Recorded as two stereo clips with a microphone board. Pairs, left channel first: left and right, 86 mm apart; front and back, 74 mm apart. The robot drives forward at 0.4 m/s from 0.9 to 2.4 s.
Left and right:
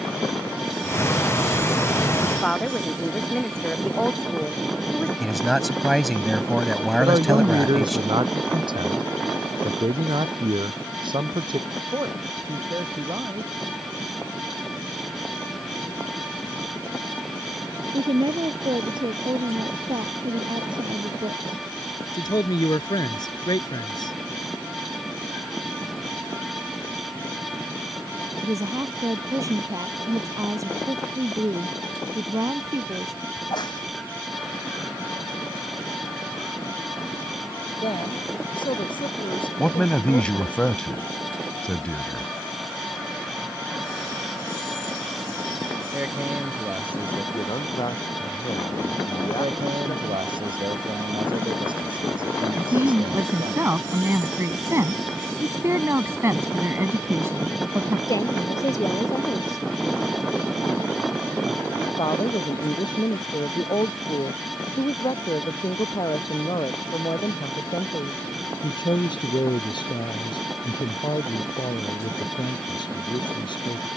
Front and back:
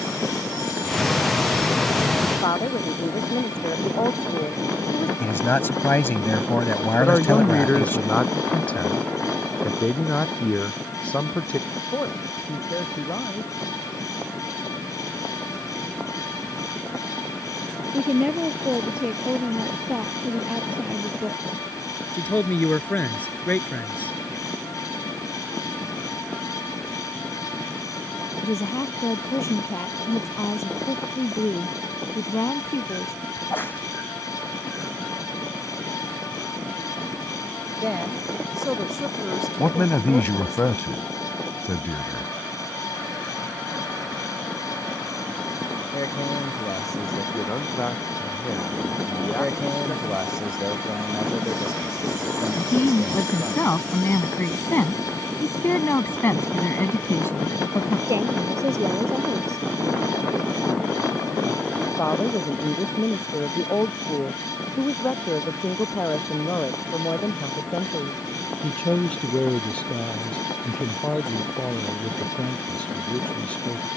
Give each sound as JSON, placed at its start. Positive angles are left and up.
{"t": 2.3, "sound": "a woman speaking", "azimuth_deg": 10}
{"t": 5.2, "sound": "a man speaking", "azimuth_deg": 0}
{"t": 7.0, "sound": "a man speaking", "azimuth_deg": -70}
{"t": 11.7, "sound": "a man speaking", "azimuth_deg": -40}
{"t": 17.9, "sound": "a woman speaking", "azimuth_deg": -105}
{"t": 22.1, "sound": "a man speaking", "azimuth_deg": 65}
{"t": 28.4, "sound": "a woman speaking", "azimuth_deg": -45}
{"t": 33.4, "sound": "a crack", "azimuth_deg": 60}
{"t": 37.8, "sound": "a woman speaking", "azimuth_deg": 95}
{"t": 39.6, "sound": "a man speaking", "azimuth_deg": 25}
{"t": 45.9, "sound": "a man speaking", "azimuth_deg": -25}
{"t": 47.3, "sound": "a man speaking", "azimuth_deg": 60}
{"t": 49.4, "sound": "a man speaking", "azimuth_deg": -100}
{"t": 52.5, "sound": "a woman speaking", "azimuth_deg": -40}
{"t": 58.1, "sound": "a woman speaking", "azimuth_deg": 135}
{"t": 61.8, "sound": "a woman speaking", "azimuth_deg": 60}
{"t": 68.6, "sound": "a man speaking", "azimuth_deg": 70}